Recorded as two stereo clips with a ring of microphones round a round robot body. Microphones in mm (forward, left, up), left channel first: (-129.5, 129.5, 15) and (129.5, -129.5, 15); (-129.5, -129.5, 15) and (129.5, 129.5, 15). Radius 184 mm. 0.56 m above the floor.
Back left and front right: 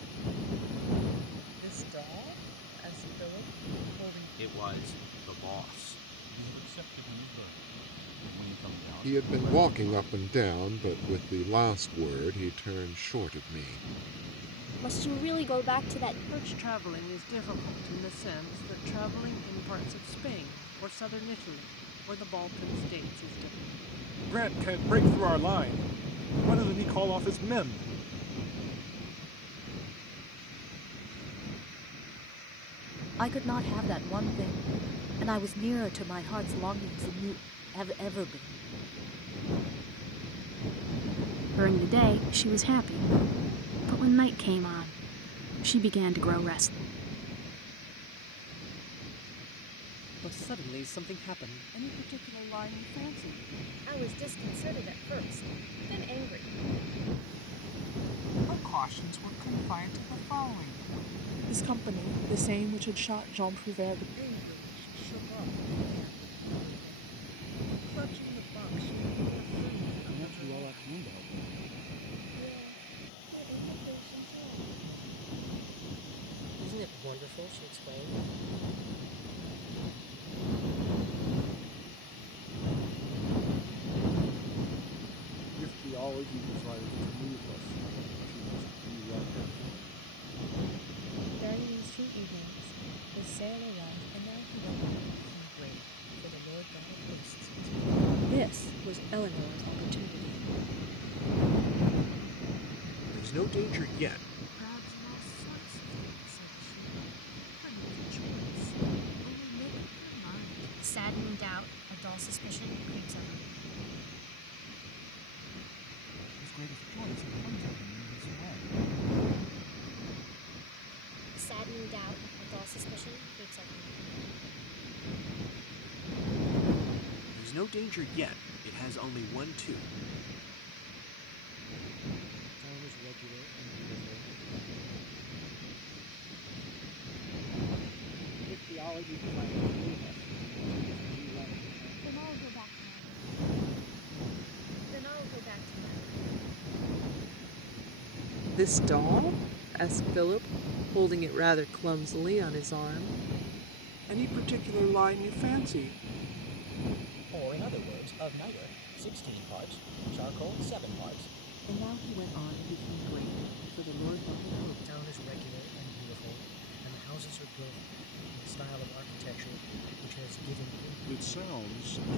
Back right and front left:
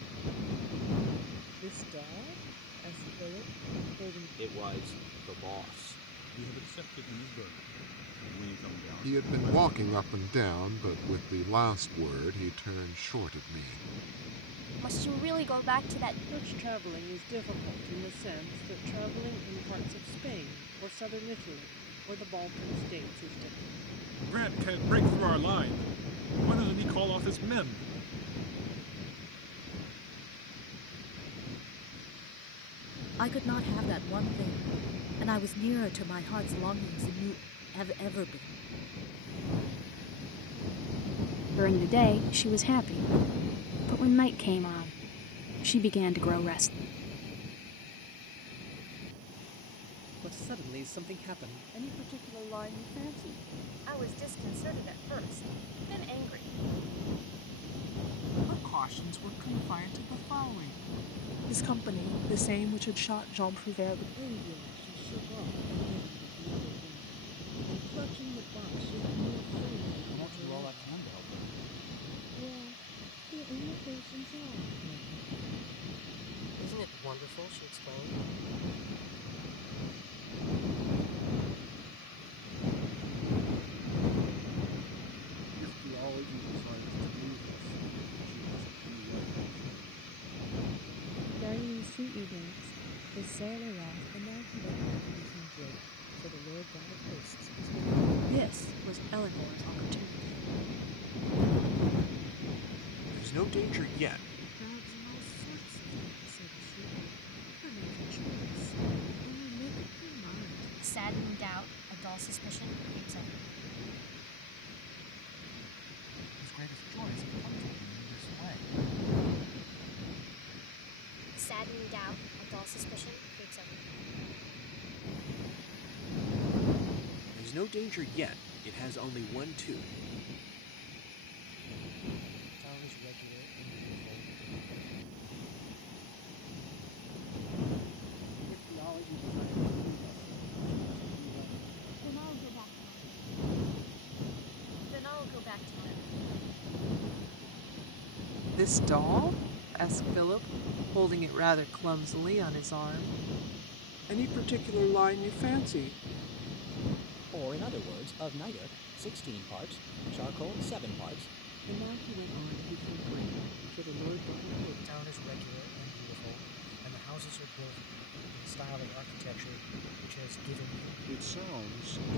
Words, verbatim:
This doll? asked Philip, holding... It was the boss. You have accepted him as Bernard. When you come down... He had been walking up and down, but with the last word he turned short at me. Must you really go back to that... Such traveling is difficult in the sense that traveling in parts of Spain or southern Italy or the Balkan states is difficult. Grant can't break through our line. Why doesn't he call off his men? I could not have that one thing, and I was nearer to my heart's longings than you have ever been. During the day, she was happy. But when night came on, she began to grow restless. But suddenly something happened. Any particular line you fancied? I was disconcerted at first, then angry. Her cautions were confined to the following. His company, the same which had shot Jean Prouvaire with anger, she shut off and clutching the box, she how much you all apprehended? Isn't it wonderful, she exclaimed. This theology desires to move us. She must be right. During these two evenings, his sail arrived and now he went back to the great, for the Lord God of hosts was with. This was Eleanor's opportunity. There's no danger yet. God's in all sorts of things, said she. What a choice. Only make up your mind. Saddening doubt, a dull suspicion creeps over me. His greatest joy is appointed him in this way. Saddening doubt, a dull suspicion creeps over me. There's no danger yet. It has only one tube. Then I'll go back to my Then I'll go back to my This doll? asked Philip, holding it rather clumsily on his arm. Any particular line you fancy? Or in other words, of niter, sixteen parts, charcoal, seven parts. And now he went on and became great, for the Lord God of hosts. The town is regular and beautiful, and the houses are built in a style of architecture which has given... It sounds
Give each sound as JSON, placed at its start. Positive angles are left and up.
{"t": 1.6, "sound": "a woman speaking", "azimuth_deg": -25}
{"t": 4.4, "sound": "a man speaking", "azimuth_deg": 115}
{"t": 6.3, "sound": "a man speaking", "azimuth_deg": -75}
{"t": 9.0, "sound": "a man speaking", "azimuth_deg": 15}
{"t": 14.8, "sound": "a woman speaking", "azimuth_deg": 65}
{"t": 16.3, "sound": "a woman speaking", "azimuth_deg": 105}
{"t": 24.3, "sound": "a man speaking", "azimuth_deg": 35}
{"t": 33.2, "sound": "a woman speaking", "azimuth_deg": -130}
{"t": 41.6, "sound": "a woman speaking", "azimuth_deg": -80}
{"t": 50.2, "sound": "a man speaking", "azimuth_deg": 85}
{"t": 51.7, "sound": "a woman speaking", "azimuth_deg": 140}
{"t": 53.9, "sound": "a woman speaking", "azimuth_deg": 20}
{"t": 58.5, "sound": "a woman speaking", "azimuth_deg": 170}
{"t": 61.5, "sound": "a woman speaking", "azimuth_deg": -95}
{"t": 64.2, "sound": "a woman speaking", "azimuth_deg": -35}
{"t": 70.1, "sound": "a man speaking", "azimuth_deg": -115}
{"t": 72.4, "sound": "a woman speaking", "azimuth_deg": -45}
{"t": 76.6, "sound": "a man speaking", "azimuth_deg": -110}
{"t": 85.6, "sound": "a man speaking", "azimuth_deg": 55}
{"t": 91.4, "sound": "a woman speaking", "azimuth_deg": -40}
{"t": 94.1, "sound": "a woman speaking", "azimuth_deg": 150}
{"t": 98.3, "sound": "a woman speaking", "azimuth_deg": 15}
{"t": 103.1, "sound": "a man speaking", "azimuth_deg": -165}
{"t": 104.6, "sound": "a woman speaking", "azimuth_deg": 155}
{"t": 110.8, "sound": "a woman speaking", "azimuth_deg": 10}
{"t": 116.4, "sound": "a man speaking", "azimuth_deg": -150}
{"t": 121.3, "sound": "a woman speaking", "azimuth_deg": -120}
{"t": 127.3, "sound": "a man speaking", "azimuth_deg": 170}
{"t": 132.6, "sound": "a man speaking", "azimuth_deg": -115}
{"t": 138.5, "sound": "a man speaking", "azimuth_deg": -140}
{"t": 142.0, "sound": "a woman speaking", "azimuth_deg": 175}
{"t": 144.9, "sound": "a woman speaking", "azimuth_deg": -110}
{"t": 148.6, "sound": "a woman speaking", "azimuth_deg": 15}
{"t": 154.1, "sound": "a woman speaking", "azimuth_deg": -85}
{"t": 157.3, "sound": "a man speaking", "azimuth_deg": -45}
{"t": 161.7, "sound": "a woman speaking", "azimuth_deg": 95}
{"t": 164.8, "sound": "a man speaking", "azimuth_deg": -165}
{"t": 171.1, "sound": "a man speaking", "azimuth_deg": 90}